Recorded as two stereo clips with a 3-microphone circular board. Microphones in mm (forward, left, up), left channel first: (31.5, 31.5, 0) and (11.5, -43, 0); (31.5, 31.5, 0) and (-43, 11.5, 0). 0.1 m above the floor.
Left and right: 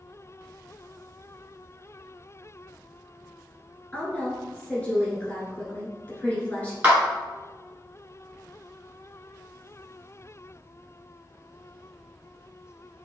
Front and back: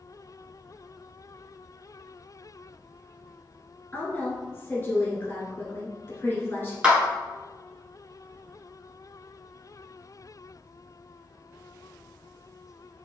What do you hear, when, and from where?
3.9 s a woman speaking: 25° left, 1.2 m
6.8 s a clap: 120° right, 1.0 m